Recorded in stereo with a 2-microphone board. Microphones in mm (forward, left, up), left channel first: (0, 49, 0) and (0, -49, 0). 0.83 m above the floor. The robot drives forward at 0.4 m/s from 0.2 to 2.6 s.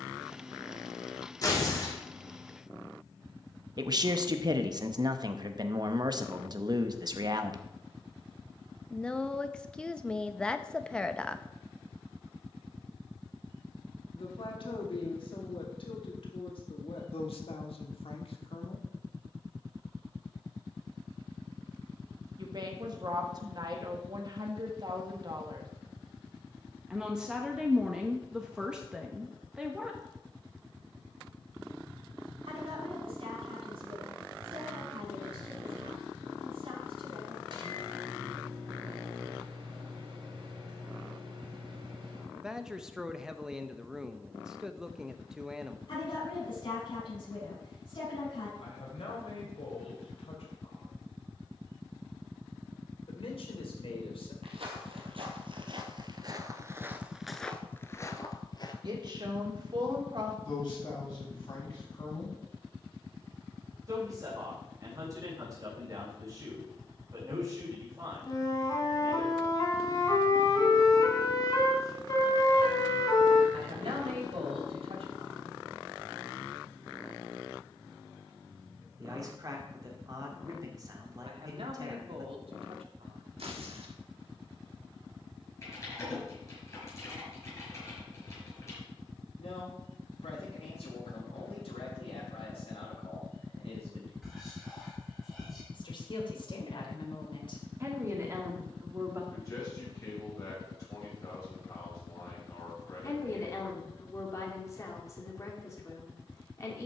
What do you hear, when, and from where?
1.4 s tearing paper: 35° left (ahead or behind), 2.5 m
3.8 s a man speaking: 45° right (ahead or behind), 0.8 m
8.9 s a woman speaking: 10° left (ahead or behind), 0.6 m
14.1 s a woman speaking: 60° left (ahead or behind), 2 m
17.1 s a man speaking: 70° left (ahead or behind), 1.6 m
22.4 s a woman speaking: 45° right (ahead or behind), 1.5 m
26.9 s a woman speaking: 5° right (ahead or behind), 1.0 m
32.5 s a woman speaking: 65° right (ahead or behind), 5.5 m
37.5 s a microwave: 55° right (ahead or behind), 2.5 m
42.4 s a man speaking: 5° right (ahead or behind), 0.6 m
45.9 s a woman speaking: 50° left (ahead or behind), 5.5 m
48.6 s a man speaking: 75° left (ahead or behind), 3 m
53.1 s a man speaking: 70° left (ahead or behind), 2.5 m
54.4 s footsteps: 70° right (ahead or behind), 2 m; by 58.7 s 50° left (ahead or behind), 1.3 m
58.8 s a woman speaking: 50° right (ahead or behind), 2.5 m
60.5 s a man speaking: 45° left (ahead or behind), 6 m
63.9 s a man speaking: 35° right (ahead or behind), 4 m
68.2 s a flute: 35° left (ahead or behind), 1.6 m
73.5 s a man speaking: 80° right, 4 m
79.0 s a man speaking: 40° right (ahead or behind), 2 m
81.2 s a man speaking: 70° right (ahead or behind), 1.9 m
83.4 s tearing paper: 75° right (ahead or behind), 1.3 m
85.6 s typing on a keyboard: 30° left (ahead or behind), 6 m
89.4 s a man speaking: 70° left (ahead or behind), 6 m
94.2 s whispering: centre (ahead or behind), 3 m
95.7 s a woman speaking: 55° left (ahead or behind), 2.5 m
97.8 s a woman speaking: 25° right (ahead or behind), 2.5 m
99.3 s a man speaking: 35° left (ahead or behind), 5 m
103.0 s a woman speaking: 30° left (ahead or behind), 2.5 m